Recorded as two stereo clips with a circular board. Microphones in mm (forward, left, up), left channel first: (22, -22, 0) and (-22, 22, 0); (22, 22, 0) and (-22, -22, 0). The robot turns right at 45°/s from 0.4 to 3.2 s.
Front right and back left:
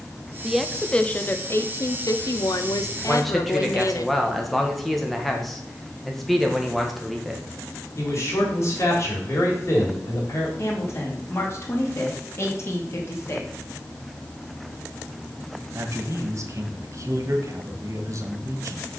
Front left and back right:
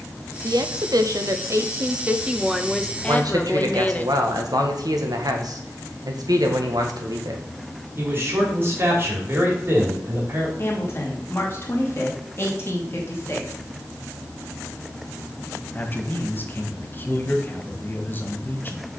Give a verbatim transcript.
The expedition of eighteen fifty-one was One should treat a guest well, as long as he is in the house, and speed him when he wants to leave it. He was short in stature, very thin, and apparently... Hamilton, March twenty-fifth, eighteen fifty-six. After these came the peculiar cavalry of his own legion.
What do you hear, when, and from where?
0.4 s a woman speaking: 145° right, 0.9 m; by 4.0 s 20° right, 0.9 m
3.0 s a man speaking: 140° right, 1.7 m; by 7.4 s 135° right, 1.7 m
8.0 s a man speaking: 85° right, 3.5 m
10.6 s a woman speaking: 5° right, 2.5 m
15.8 s a man speaking: 100° left, 1.5 m